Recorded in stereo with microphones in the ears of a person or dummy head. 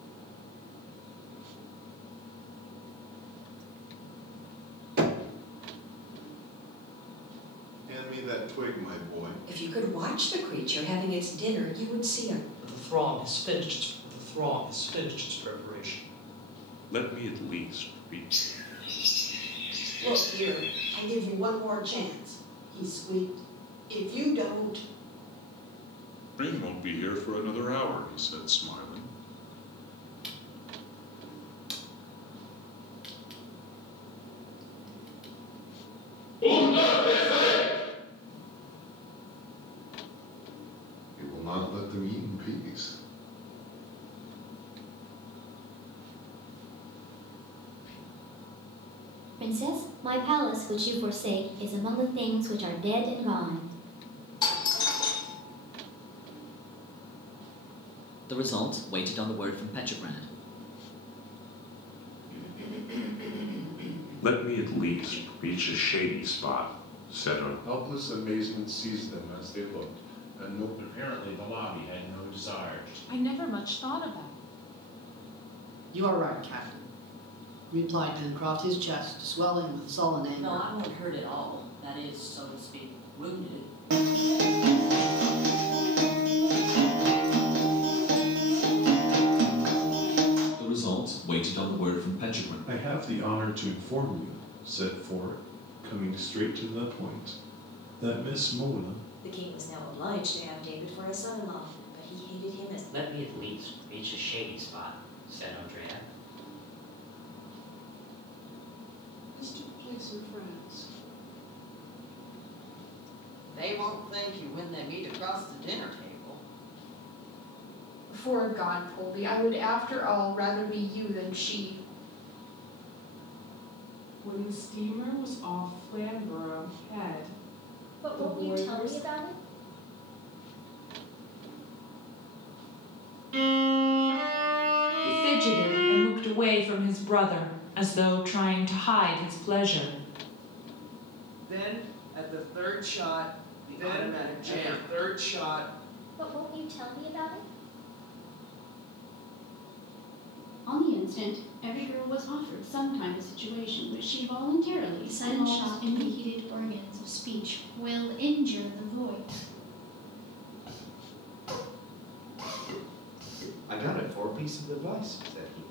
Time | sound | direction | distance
5.0 | knocking | 50° right (ahead or behind) | 1.0 m
7.9 | a man speaking | 65° right (ahead or behind) | 1.0 m
9.5 | a woman speaking | 25° right (ahead or behind) | 2.5 m
12.6 | a man speaking | centre (ahead or behind) | 1.2 m
14.0 | a man speaking | 45° right (ahead or behind) | 0.9 m
16.9 | a man speaking | 40° left (ahead or behind) | 0.6 m
18.3 | a bird | 55° left (ahead or behind) | 1.2 m
20.0 | a woman speaking | 25° right (ahead or behind) | 1.0 m
26.4 | a man speaking | 35° left (ahead or behind) | 0.7 m
30.2 | a camera shutter | 5° right (ahead or behind) | 0.7 m
36.4 | a shout | 25° left (ahead or behind) | 0.6 m
41.2 | a man speaking | 5° left (ahead or behind) | 1.5 m
47.9 | whispering | 55° left (ahead or behind) | 0.7 m
49.4 | a woman speaking | 30° right (ahead or behind) | 0.8 m
54.4 | a doorbell | 25° left (ahead or behind) | 0.9 m
58.3 | a man speaking | 5° left (ahead or behind) | 0.5 m
62.3 | a cough | centre (ahead or behind) | 1.1 m
64.2 | a man speaking | 70° left (ahead or behind) | 0.6 m
67.6 | a man speaking | centre (ahead or behind) | 1.4 m
70.8 | a man speaking | 30° left (ahead or behind) | 1.1 m
73.1 | a woman speaking | 20° left (ahead or behind) | 0.6 m
75.9 | a man speaking | 70° right (ahead or behind) | 0.9 m
80.3 | a man speaking | 35° right (ahead or behind) | 1.0 m
83.9 | a guitar | 50° right (ahead or behind) | 0.6 m
90.6 | a man speaking | 40° left (ahead or behind) | 1.3 m
92.7 | a man speaking | 35° right (ahead or behind) | 1.7 m
99.2 | a woman speaking | 60° left (ahead or behind) | 1.5 m
102.9 | a man speaking | 50° right (ahead or behind) | 2.5 m
109.3 | a woman speaking | 15° left (ahead or behind) | 1.2 m
113.5 | a woman speaking | 35° right (ahead or behind) | 1.4 m
118.1 | a woman speaking | 20° left (ahead or behind) | 2 m
124.2 | a woman speaking | 20° left (ahead or behind) | 1.5 m
128.0 | a woman speaking | 20° right (ahead or behind) | 1.3 m
133.3 | a violin | 45° right (ahead or behind) | 0.9 m
135.0 | a woman speaking | 40° left (ahead or behind) | 0.9 m
141.5 | a woman speaking | 65° right (ahead or behind) | 0.7 m
143.8 | a woman speaking | 50° right (ahead or behind) | 2 m
146.2 | a woman speaking | centre (ahead or behind) | 1.0 m
150.7 | a woman speaking | 40° left (ahead or behind) | 1.0 m
155.1 | a woman speaking | 40° right (ahead or behind) | 0.7 m
159.3 | a pop | 5° right (ahead or behind) | 1.6 m
163.7 | a man speaking | 35° right (ahead or behind) | 1.2 m